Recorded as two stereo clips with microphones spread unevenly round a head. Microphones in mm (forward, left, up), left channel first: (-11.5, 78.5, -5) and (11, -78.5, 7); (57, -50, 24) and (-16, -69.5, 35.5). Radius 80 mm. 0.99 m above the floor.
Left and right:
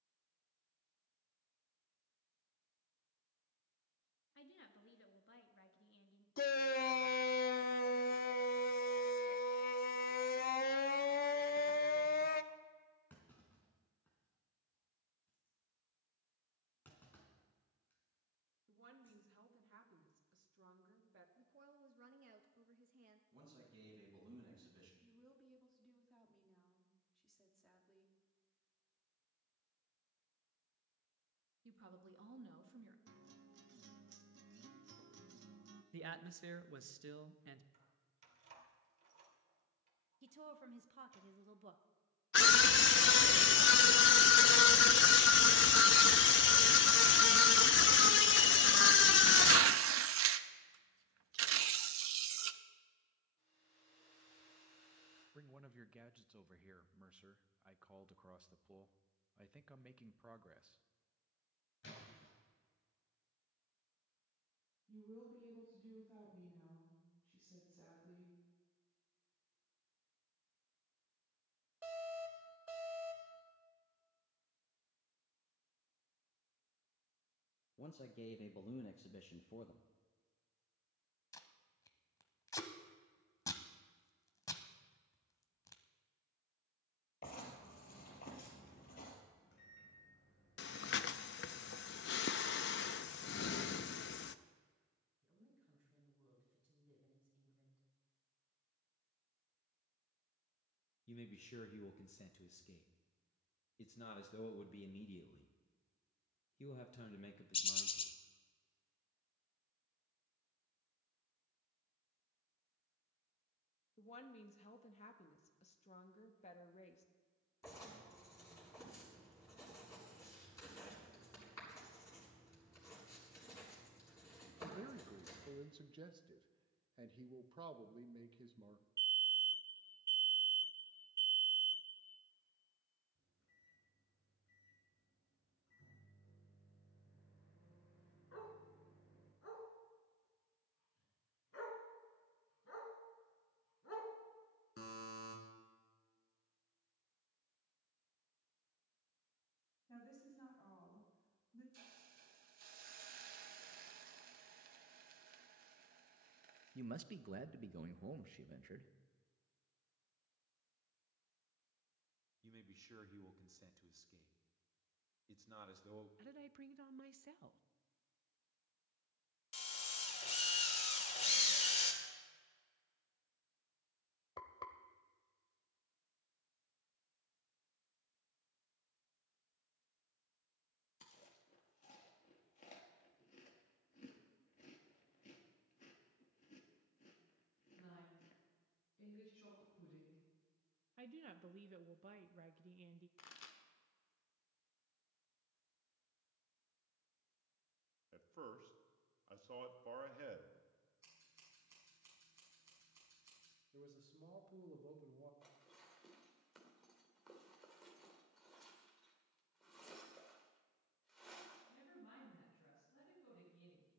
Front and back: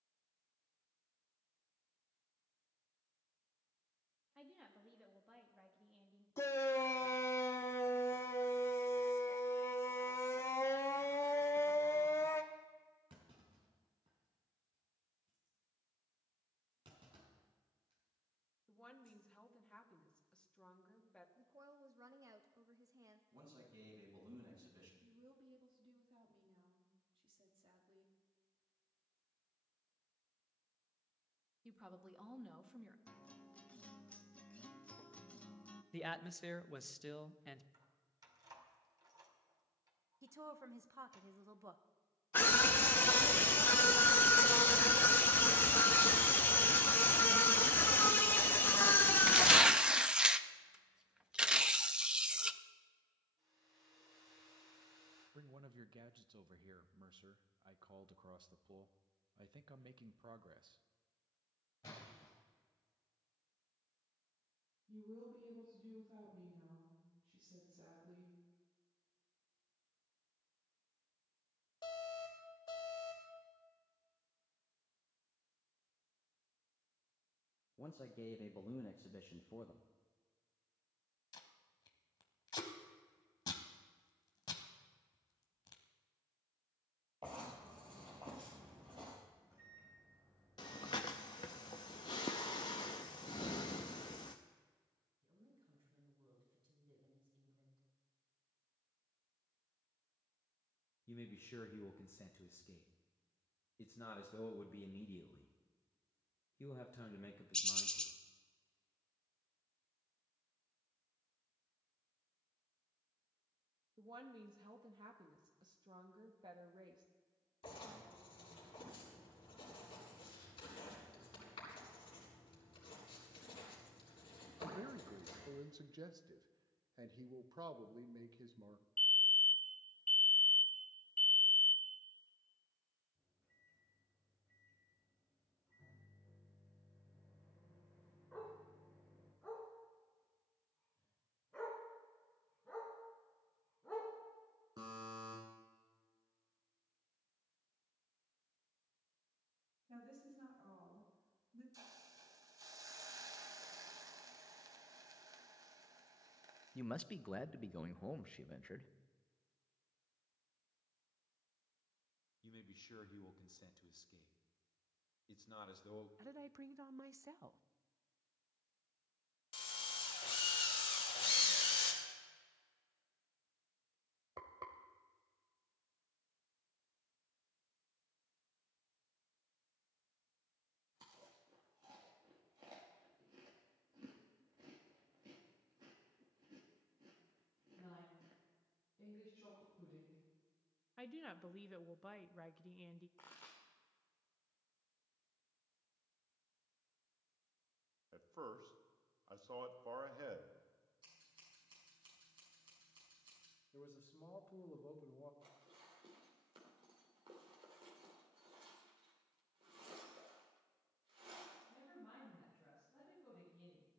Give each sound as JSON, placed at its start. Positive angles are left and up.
{"t": 4.3, "sound": "a woman speaking", "azimuth_deg": 110, "distance_m": 1.5}
{"t": 6.4, "sound": "a shout", "azimuth_deg": 70, "distance_m": 0.8}
{"t": 13.1, "sound": "a clunk", "azimuth_deg": 180, "distance_m": 3.5}
{"t": 18.7, "sound": "a woman speaking", "azimuth_deg": -60, "distance_m": 1.6}
{"t": 21.4, "sound": "a woman speaking", "azimuth_deg": -120, "distance_m": 1.0}
{"t": 23.3, "sound": "a man speaking", "azimuth_deg": -145, "distance_m": 6.0}
{"t": 25.0, "sound": "a woman speaking", "azimuth_deg": -175, "distance_m": 2.5}
{"t": 31.6, "sound": "a woman speaking", "azimuth_deg": -85, "distance_m": 1.8}
{"t": 33.1, "sound": "a guitar", "azimuth_deg": -60, "distance_m": 1.0}
{"t": 35.9, "sound": "a man speaking", "azimuth_deg": -70, "distance_m": 0.8}
{"t": 37.7, "sound": "keys jangling", "azimuth_deg": -130, "distance_m": 2.5}
{"t": 40.2, "sound": "a woman speaking", "azimuth_deg": -120, "distance_m": 0.9}
{"t": 42.3, "sound": "a scream", "azimuth_deg": 85, "distance_m": 1.0}
{"t": 49.3, "sound": "tearing paper", "azimuth_deg": -85, "distance_m": 0.7}
{"t": 53.4, "sound": "a hair dryer", "azimuth_deg": 155, "distance_m": 7.5}
{"t": 55.3, "sound": "a man speaking", "azimuth_deg": -170, "distance_m": 0.6}
{"t": 61.8, "sound": "a splash", "azimuth_deg": 80, "distance_m": 6.0}
{"t": 64.9, "sound": "a woman speaking", "azimuth_deg": 180, "distance_m": 7.5}
{"t": 71.8, "sound": "an alarm", "azimuth_deg": 0, "distance_m": 3.5}
{"t": 77.8, "sound": "a man speaking", "azimuth_deg": 65, "distance_m": 0.6}
{"t": 81.3, "sound": "tape being pulled", "azimuth_deg": 30, "distance_m": 1.0}
{"t": 87.2, "sound": "writing", "azimuth_deg": 135, "distance_m": 3.5}
{"t": 89.2, "sound": "a microwave", "azimuth_deg": 125, "distance_m": 4.5}
{"t": 90.6, "sound": "breathing", "azimuth_deg": 75, "distance_m": 0.5}
{"t": 95.2, "sound": "a woman speaking", "azimuth_deg": -165, "distance_m": 8.0}
{"t": 101.1, "sound": "a man speaking", "azimuth_deg": 65, "distance_m": 0.8}
{"t": 107.5, "sound": "a bird", "azimuth_deg": 80, "distance_m": 0.7}
{"t": 114.0, "sound": "a woman speaking", "azimuth_deg": 150, "distance_m": 1.3}
{"t": 117.6, "sound": "writing", "azimuth_deg": 25, "distance_m": 7.5}
{"t": 124.6, "sound": "a man speaking", "azimuth_deg": -140, "distance_m": 0.9}
{"t": 129.0, "sound": "a fire alarm", "azimuth_deg": -20, "distance_m": 1.4}
{"t": 133.2, "sound": "a microwave", "azimuth_deg": 115, "distance_m": 8.0}
{"t": 138.3, "sound": "a dog barking", "azimuth_deg": 100, "distance_m": 3.0}
{"t": 144.8, "sound": "a buzzer", "azimuth_deg": 130, "distance_m": 3.5}
{"t": 149.9, "sound": "a woman speaking", "azimuth_deg": 170, "distance_m": 6.0}
{"t": 151.7, "sound": "a hiss", "azimuth_deg": -120, "distance_m": 0.8}
{"t": 156.8, "sound": "a man speaking", "azimuth_deg": -55, "distance_m": 0.8}
{"t": 162.4, "sound": "a man speaking", "azimuth_deg": -10, "distance_m": 1.1}
{"t": 166.2, "sound": "a woman speaking", "azimuth_deg": -115, "distance_m": 0.5}
{"t": 169.5, "sound": "a drill", "azimuth_deg": 45, "distance_m": 1.6}
{"t": 174.4, "sound": "frying", "azimuth_deg": 160, "distance_m": 1.0}
{"t": 181.0, "sound": "chewing", "azimuth_deg": 145, "distance_m": 1.7}
{"t": 187.8, "sound": "a woman speaking", "azimuth_deg": 90, "distance_m": 8.0}
{"t": 191.0, "sound": "a woman speaking", "azimuth_deg": -60, "distance_m": 0.6}
{"t": 193.2, "sound": "a pop", "azimuth_deg": 95, "distance_m": 1.3}
{"t": 198.1, "sound": "a man speaking", "azimuth_deg": -130, "distance_m": 1.2}
{"t": 201.0, "sound": "scissors", "azimuth_deg": -155, "distance_m": 6.0}
{"t": 203.7, "sound": "a man speaking", "azimuth_deg": -40, "distance_m": 1.7}
{"t": 205.4, "sound": "dishes clattering", "azimuth_deg": -175, "distance_m": 2.5}
{"t": 211.7, "sound": "a woman speaking", "azimuth_deg": 105, "distance_m": 7.0}